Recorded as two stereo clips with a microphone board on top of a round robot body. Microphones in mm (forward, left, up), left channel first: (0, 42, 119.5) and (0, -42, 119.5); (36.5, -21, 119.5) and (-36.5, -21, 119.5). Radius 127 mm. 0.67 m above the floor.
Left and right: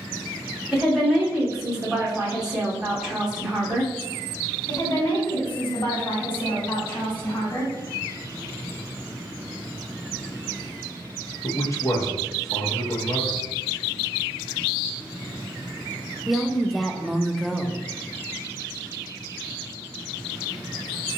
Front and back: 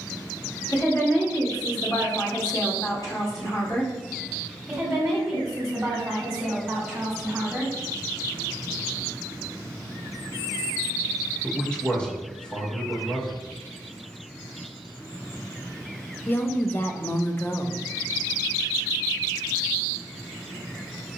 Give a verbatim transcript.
It had been many years since the Butterfly had sailed about Charleston Harbor. It had been many years since the Butterfly had sailed about Charleston Harbor. But which was it, father or mother? We all knew that long ago.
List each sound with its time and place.
0.7 s a woman speaking: 5° right, 1.9 m
4.7 s a woman speaking: 110° left, 1.6 m
11.4 s a man speaking: 70° left, 1.1 m
16.3 s a woman speaking: straight ahead, 0.5 m